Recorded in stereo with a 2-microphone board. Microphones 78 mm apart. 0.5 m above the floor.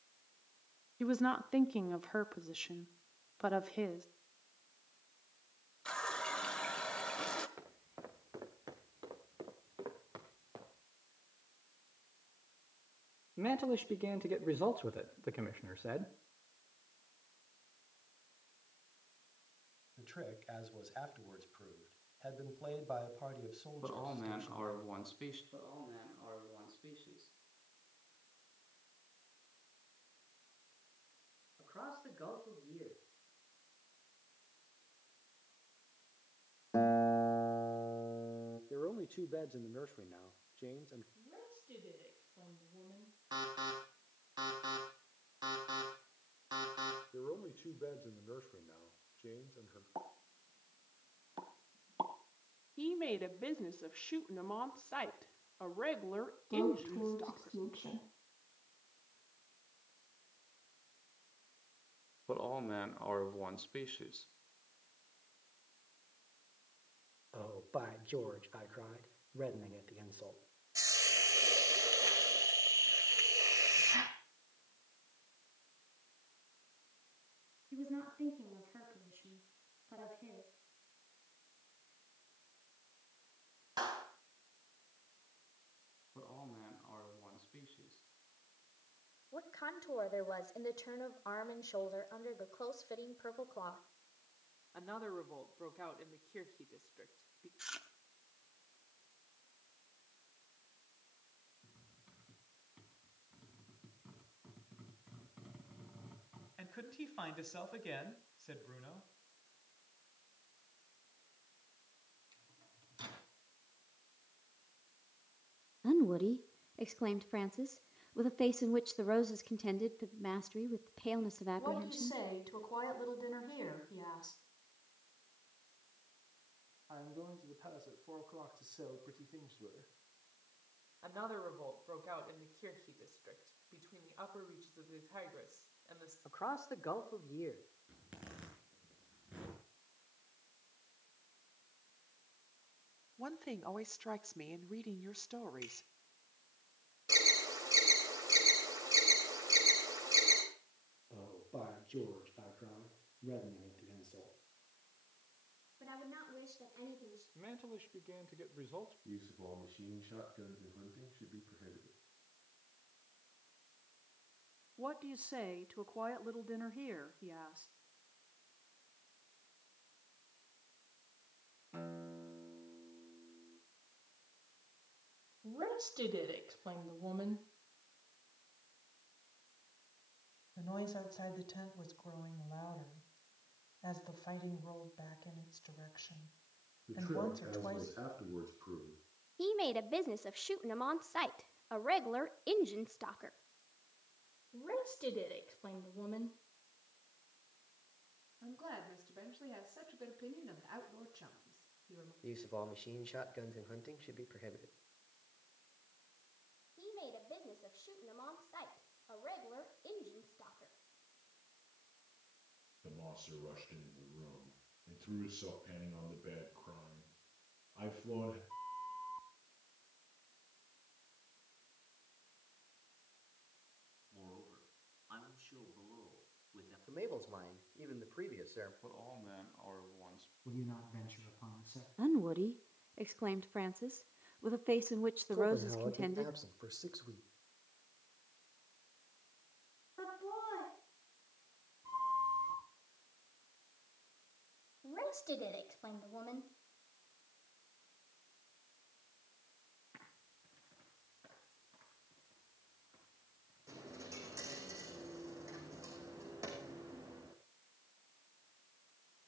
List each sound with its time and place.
1.0 s a woman speaking: 5° right (ahead or behind), 1.0 m
5.8 s a running tap: 10° left (ahead or behind), 1.1 m
7.6 s footsteps: 25° right (ahead or behind), 2 m; by 10.8 s 60° right (ahead or behind), 3 m
13.4 s a man speaking: 25° right (ahead or behind), 1.2 m
20.0 s a man speaking: 10° right (ahead or behind), 3.5 m
23.8 s a man speaking: 5° left (ahead or behind), 4.5 m
25.5 s a man speaking: 75° right (ahead or behind), 7.5 m
31.6 s a man speaking: 20° right (ahead or behind), 8 m
36.7 s a guitar: 40° left (ahead or behind), 1.4 m
38.7 s a man speaking: 20° left (ahead or behind), 0.9 m
41.1 s a woman speaking: 25° right (ahead or behind), 9 m
43.3 s an alarm: 65° right (ahead or behind), 5.5 m
47.1 s a man speaking: 30° left (ahead or behind), 1.9 m
50.0 s a pop: 80° right, 1.8 m
52.8 s a woman speaking: 15° left (ahead or behind), 1.3 m
56.5 s a woman speaking: 20° left (ahead or behind), 3.5 m
62.3 s a man speaking: 15° left (ahead or behind), 1.5 m
67.3 s a man speaking: 20° right (ahead or behind), 2 m
70.8 s a hiss: 45° right (ahead or behind), 1.8 m
77.7 s a woman speaking: 30° right (ahead or behind), 8 m
83.8 s a clap: 65° right (ahead or behind), 3.5 m
86.2 s a man speaking: 15° left (ahead or behind), 4 m
89.3 s a woman speaking: 50° left (ahead or behind), 1.8 m
94.7 s a woman speaking: centre (ahead or behind), 1.1 m
97.6 s chewing: 5° right (ahead or behind), 1.1 m
101.6 s cutlery clinking: 10° right (ahead or behind), 3 m
106.6 s a man speaking: 5° left (ahead or behind), 4 m
112.3 s a microwave: 75° right (ahead or behind), 3.5 m
115.8 s a woman speaking: 5° left (ahead or behind), 0.7 m
121.6 s a woman speaking: 60° left (ahead or behind), 4 m
126.9 s a man speaking: 70° right (ahead or behind), 3.5 m
131.0 s a woman speaking: 50° right (ahead or behind), 2.5 m
136.2 s a man speaking: 40° left (ahead or behind), 1.6 m
137.9 s a zipper: 15° right (ahead or behind), 7.5 m
143.2 s a woman speaking: 5° left (ahead or behind), 0.9 m
145.6 s a finger snap: 60° right (ahead or behind), 5 m
147.1 s an alarm: 50° right (ahead or behind), 4 m
151.1 s a man speaking: 10° left (ahead or behind), 9 m
155.8 s a woman speaking: 45° right (ahead or behind), 7 m
157.3 s a man speaking: 20° right (ahead or behind), 1.5 m
159.1 s a man speaking: 70° right (ahead or behind), 4 m
164.8 s a woman speaking: 20° right (ahead or behind), 1.2 m
171.7 s a guitar: 25° right (ahead or behind), 1.8 m
175.4 s a woman speaking: 65° right (ahead or behind), 3 m
180.6 s a woman speaking: 60° left (ahead or behind), 4 m
186.9 s a man speaking: 45° right (ahead or behind), 4.5 m
189.4 s a woman speaking: centre (ahead or behind), 0.8 m
194.5 s a woman speaking: 15° left (ahead or behind), 2 m
198.4 s a woman speaking: 60° right (ahead or behind), 4 m
202.2 s a man speaking: 10° left (ahead or behind), 2 m
206.8 s a woman speaking: 45° left (ahead or behind), 2.5 m
212.8 s a man speaking: 70° right (ahead or behind), 6.5 m
218.5 s a flute: 10° left (ahead or behind), 1.7 m
224.1 s a man speaking: 35° right (ahead or behind), 5.5 m
226.9 s a man speaking: 30° right (ahead or behind), 2 m
228.8 s a man speaking: centre (ahead or behind), 4 m
230.4 s a man speaking: 25° left (ahead or behind), 3.5 m
232.0 s a woman speaking: 25° right (ahead or behind), 0.8 m
235.3 s a man speaking: 55° right (ahead or behind), 2 m
240.0 s laughter: 45° left (ahead or behind), 7 m
241.8 s a flute: 40° right (ahead or behind), 10 m
244.8 s a woman speaking: 40° left (ahead or behind), 3 m
249.9 s typing on a keyboard: 70° right (ahead or behind), 6.5 m
253.7 s a dropped coin: 40° right (ahead or behind), 3.5 m